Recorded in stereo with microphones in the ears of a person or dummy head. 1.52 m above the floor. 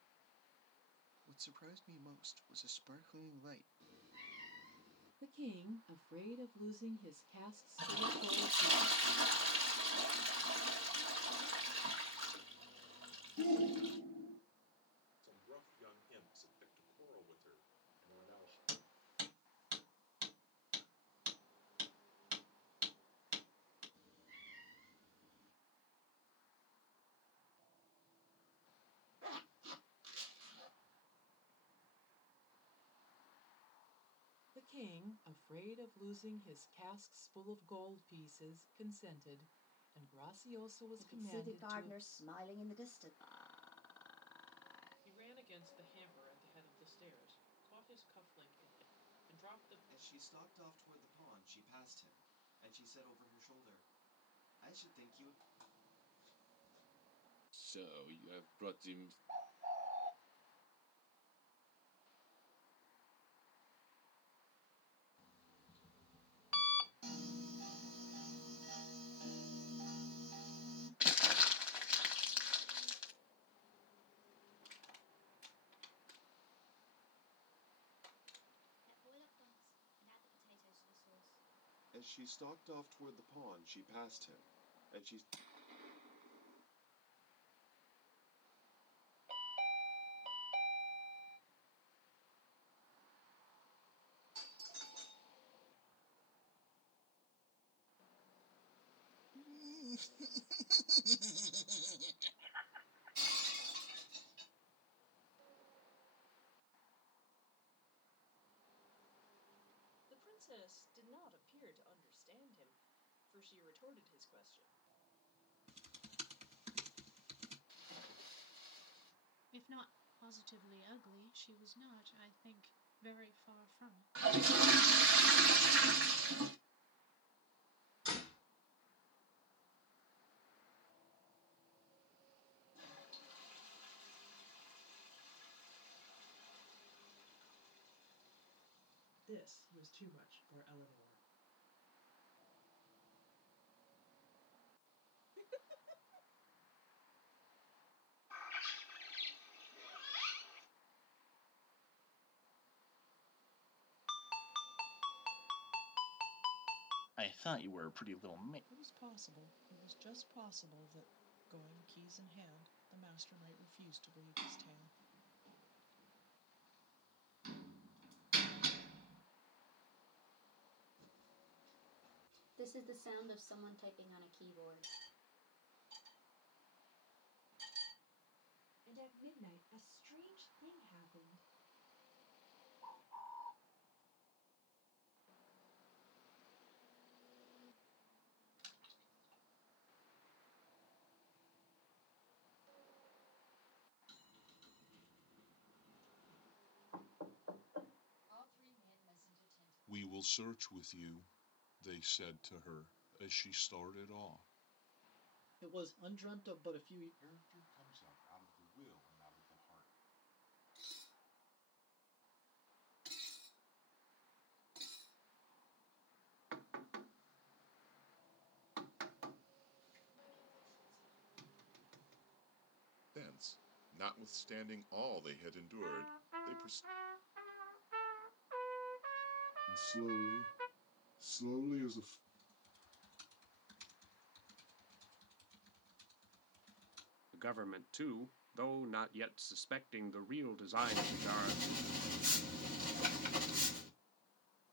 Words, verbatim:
What surprised me most was a sparkling light. The king, afraid of losing his cast spiritual Some rough young imps had picked a quarrel with her and went out. The king, afraid of losing his casks full of gold pieces, consented, and Graciosa was commanded to... You can see the gardener to... smiling in the distance. He ran against the hamper at the head of the stairs, caught his cufflink and, and dropped the... As she stalked off toward the pond, she passed him, and she said over her shoulder, I should think you... So, you have brought him... As she stalked off toward the pond, she passed him, and she... The princess did not appear to understand him, for she retorted his question. If not positively ugly, she was not, I think, very far from it. This was too much for Eleanor. I thought you were a pretty little ma- It was possible, it was just possible that, going keys in hand, the master might refuse to believe his tale. This is the sound of someone typing on a keyboard. And at midnight, a strange thing happened. All three men listened attentively. We will search with you, they said to her as she started off. It was undreamt of but a few... Character comes up out of the will and out of the heart. Thence, notwithstanding all they had endured, they proceeded. And slowly, slowly as a... F- the government, too, though not yet suspecting the real design of the guards,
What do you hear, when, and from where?
1.2 s a man speaking: 50° right (ahead or behind), 0.6 m
3.8 s a cat meowing: 55° right (ahead or behind), 1.8 m
5.2 s a woman speaking: 70° right (ahead or behind), 0.9 m
7.8 s a toilet flushing: 80° right, 1.6 m
13.4 s a shout: 55° right (ahead or behind), 1.0 m
15.2 s a man speaking: 65° right (ahead or behind), 3.5 m
18.7 s hammering: 90° right, 4.5 m
23.9 s a cat meowing: 70° right (ahead or behind), 4.5 m
29.2 s a zipper: 80° right, 2.5 m
34.5 s a woman speaking: 15° right (ahead or behind), 1.1 m
41.0 s a woman speaking: 10° right (ahead or behind), 2 m
43.2 s a rattle: 10° left (ahead or behind), 1.6 m
45.0 s a woman speaking: 40° right (ahead or behind), 3 m
49.9 s a man speaking: 85° right, 5 m
55.4 s footsteps: 75° right (ahead or behind), 5 m; by 56.9 s 70° right (ahead or behind), 5.5 m
57.5 s a man speaking: 45° right (ahead or behind), 0.6 m
59.3 s a bird: 35° right (ahead or behind), 0.8 m
65.2 s an alarm clock: 15° right (ahead or behind), 1.8 m
67.0 s a piano: 55° right (ahead or behind), 1.8 m
71.0 s crumpling: 5° right (ahead or behind), 1.7 m
74.6 s crushing: 45° right (ahead or behind), 3 m
78.9 s a woman speaking: 80° right, 7 m
81.9 s a man speaking: 65° right (ahead or behind), 1.0 m
85.3 s a gunshot: 45° right (ahead or behind), 1.1 m
89.3 s a chime: 40° right (ahead or behind), 1.1 m
94.3 s a doorbell: 75° right (ahead or behind), 1.8 m
99.3 s laughter: 20° right (ahead or behind), 0.6 m
103.2 s breaking glass: 75° right (ahead or behind), 5.5 m
110.1 s a woman speaking: 25° right (ahead or behind), 2 m
115.7 s typing on a keyboard: 35° right (ahead or behind), 0.8 m
117.7 s a splash: 65° right (ahead or behind), 4 m
119.5 s a woman speaking: 65° right (ahead or behind), 1.4 m
124.2 s a toilet flushing: 75° right (ahead or behind), 0.8 m
128.1 s a door slam: 25° right (ahead or behind), 2 m
132.7 s a toilet flushing: 40° right (ahead or behind), 3 m
139.3 s a woman speaking: 75° right (ahead or behind), 4 m
145.4 s a giggle: 50° right (ahead or behind), 0.7 m
148.3 s a bird: 10° right (ahead or behind), 3 m
154.1 s a ringtone: centre (ahead or behind), 1.0 m
157.2 s a man speaking: 5° left (ahead or behind), 0.5 m
158.7 s a woman speaking: 45° right (ahead or behind), 0.9 m
164.4 s a door slam: 55° right (ahead or behind), 1.4 m
171.0 s typing on a keyboard: 85° right, 1.7 m
174.8 s cutlery clinking: 70° right (ahead or behind), 3.5 m
178.9 s a woman speaking: 75° right (ahead or behind), 4.5 m
182.8 s a bird: 15° right (ahead or behind), 1.8 m
188.6 s a splash: 85° right, 4.5 m
194.1 s a bell: 85° right, 5 m
196.9 s knocking: 80° right, 4 m
198.3 s a woman speaking: 60° right (ahead or behind), 5 m
199.9 s a man speaking: 30° left (ahead or behind), 0.6 m
205.6 s a man speaking: 40° right (ahead or behind), 0.8 m
207.2 s a man speaking: 20° right (ahead or behind), 3.5 m
210.8 s dishes clattering: 70° right (ahead or behind), 2 m
216.5 s knocking: 65° right (ahead or behind), 0.7 m
223.2 s a man speaking: 65° right (ahead or behind), 0.7 m
225.8 s a trumpet: 60° right (ahead or behind), 0.9 m
229.7 s a man speaking: 80° right, 7.5 m
232.3 s typing on a keyboard: 75° right (ahead or behind), 4 m
237.3 s a man speaking: 65° right (ahead or behind), 0.5 m
240.8 s writing: 45° right (ahead or behind), 1.7 m